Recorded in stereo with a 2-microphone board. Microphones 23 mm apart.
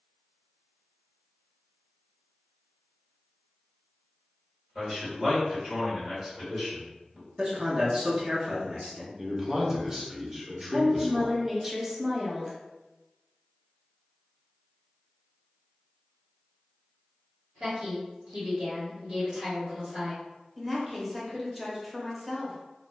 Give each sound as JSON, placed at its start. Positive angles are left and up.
{"t": 4.8, "sound": "a man speaking", "side_deg": -10, "distance_m": 1.7}
{"t": 7.4, "sound": "a man speaking", "side_deg": -25, "distance_m": 0.7}
{"t": 9.2, "sound": "a man speaking", "side_deg": -25, "distance_m": 0.6}
{"t": 10.7, "sound": "a woman speaking", "side_deg": -20, "distance_m": 0.6}
{"t": 17.6, "sound": "a woman speaking", "side_deg": -30, "distance_m": 1.6}
{"t": 20.6, "sound": "a woman speaking", "side_deg": -5, "distance_m": 0.8}